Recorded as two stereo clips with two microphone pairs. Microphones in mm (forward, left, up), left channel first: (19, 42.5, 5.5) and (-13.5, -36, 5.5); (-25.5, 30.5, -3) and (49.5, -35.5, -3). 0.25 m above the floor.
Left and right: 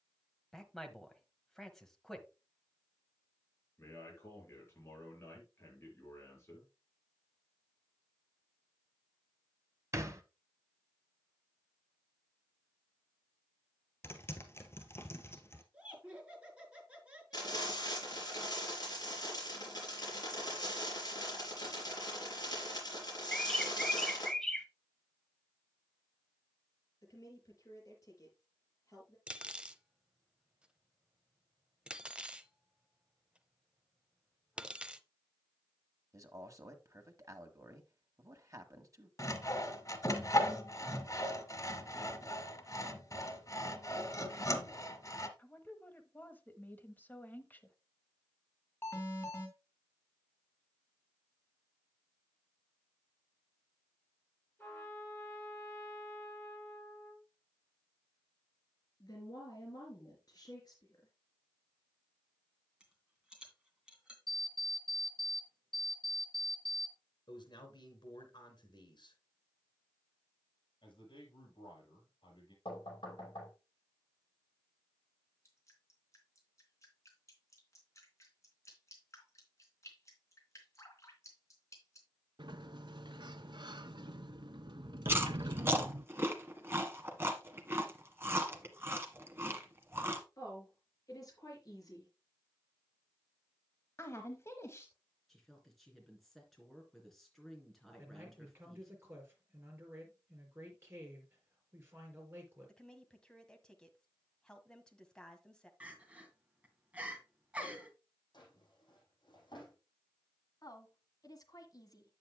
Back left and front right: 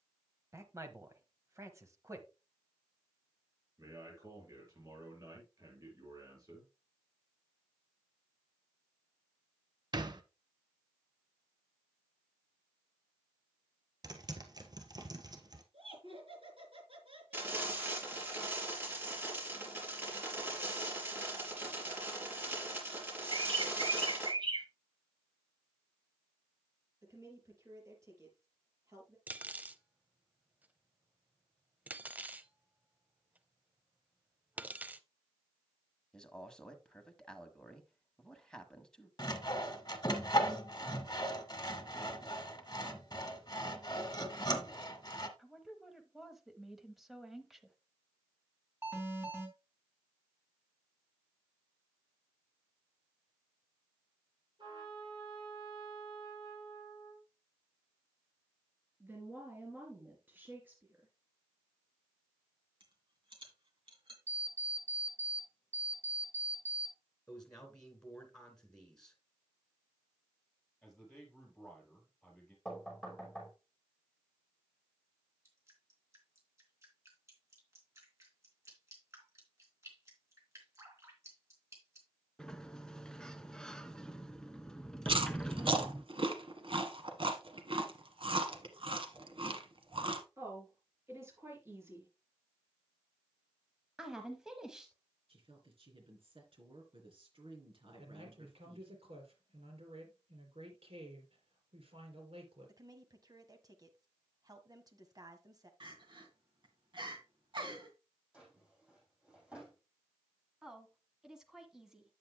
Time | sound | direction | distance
0.5 | a man speaking | 15° right | 1.3 m
3.8 | a man speaking | 10° left | 5.5 m
9.9 | a thud | 70° right | 0.9 m
14.0 | typing on a keyboard | 5° left | 1.2 m
15.7 | laughter | 40° right | 4.5 m
17.3 | frying | 25° left | 5.5 m
23.3 | a bird | 15° right | 1.0 m
27.0 | a woman speaking | 20° left | 5 m
29.3 | cutlery clinking | 60° right | 0.5 m
36.1 | a man speaking | 140° right | 1.3 m
39.2 | sawing | 100° left | 1.3 m
45.4 | a woman speaking | 40° left | 1.2 m
48.8 | an alarm | 15° left | 3 m
54.6 | a trumpet | 5° right | 7.5 m
59.0 | a woman speaking | 30° left | 3.5 m
62.8 | a rattle | 35° right | 2.5 m
64.3 | an alarm clock | 70° left | 2 m
67.3 | a man speaking | 55° left | 3 m
70.8 | a man speaking | 50° left | 5 m
72.7 | knocking | 50° left | 5.5 m
75.5 | dripping | 15° left | 3.5 m
82.4 | a sliding door | 135° right | 0.6 m
85.0 | chewing | 55° right | 1.4 m
90.4 | a woman speaking | 25° left | 5 m
94.0 | a woman speaking | 40° left | 1.2 m
95.3 | a woman speaking | 20° right | 3.5 m
98.0 | a man speaking | 50° right | 4 m
102.7 | a woman speaking | 10° right | 1.5 m
105.8 | crying | 45° right | 2 m
108.3 | a drawer | 35° left | 5 m
110.6 | a woman speaking | 40° left | 1.8 m